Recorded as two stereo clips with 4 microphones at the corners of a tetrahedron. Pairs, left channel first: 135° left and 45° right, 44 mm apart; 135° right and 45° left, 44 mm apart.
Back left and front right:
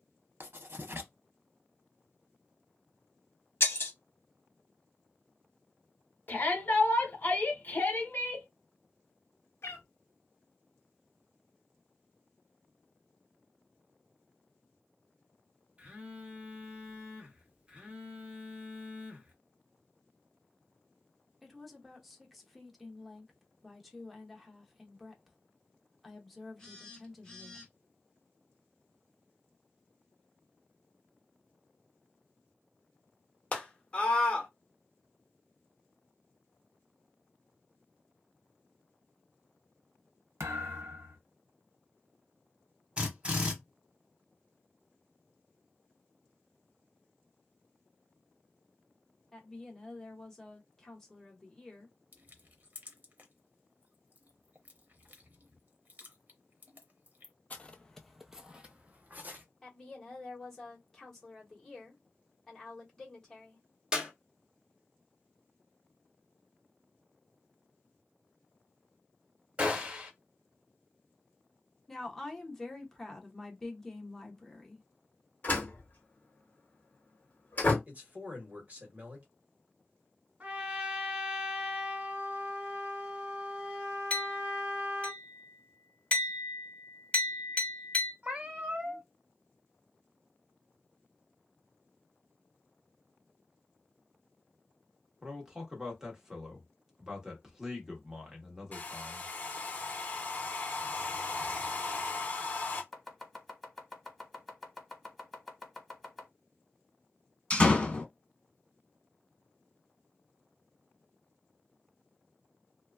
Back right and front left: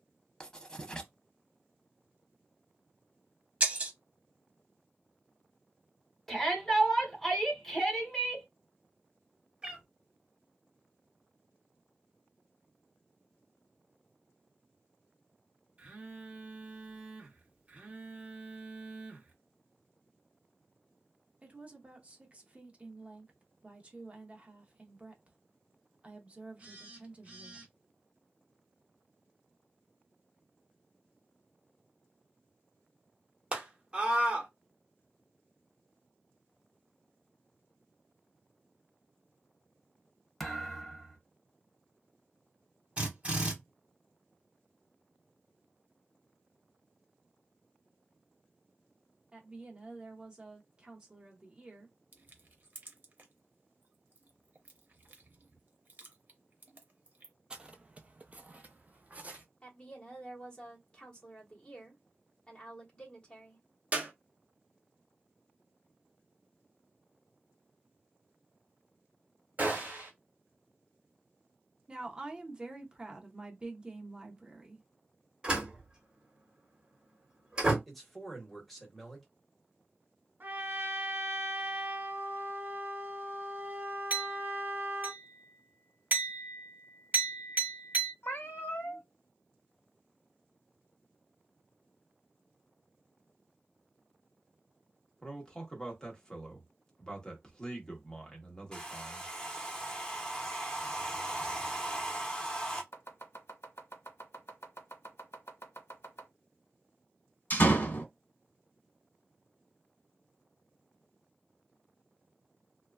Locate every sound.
0.4 s writing: 65° right, 0.5 m
3.6 s breaking glass: 100° left, 0.6 m
6.3 s a shout: 145° left, 1.1 m
9.6 s a cat meowing: 120° left, 0.7 m
15.8 s a phone buzzing: 5° left, 0.7 m
21.4 s a woman speaking: 45° left, 0.7 m
26.6 s a phone buzzing: 70° left, 1.5 m
33.5 s a scream: 95° left, 1.2 m
40.4 s a thud: 45° right, 0.8 m
43.0 s a drill: straight ahead, 1.5 m
49.3 s a woman speaking: 80° left, 0.7 m
52.1 s crushing: 5° left, 0.6 m
57.5 s footsteps: 100° left, 0.6 m; by 59.4 s 5° right, 1.0 m
59.6 s a woman speaking: 160° right, 1.3 m
63.9 s a clap: 20° left, 0.9 m
69.6 s a gunshot: 10° left, 1.1 m
71.9 s a woman speaking: 70° left, 0.7 m
75.4 s a door slam: 105° left, 1.1 m
77.9 s a man speaking: 50° right, 1.2 m
80.4 s a trumpet: 10° left, 1.1 m
84.1 s a clink: 80° left, 1.2 m
88.2 s a cat meowing: 105° right, 0.7 m
95.2 s a man speaking: 100° right, 0.9 m
98.7 s a hair dryer: 165° left, 0.8 m
102.9 s chopping: 135° right, 0.8 m
107.5 s a door slam: 165° right, 1.5 m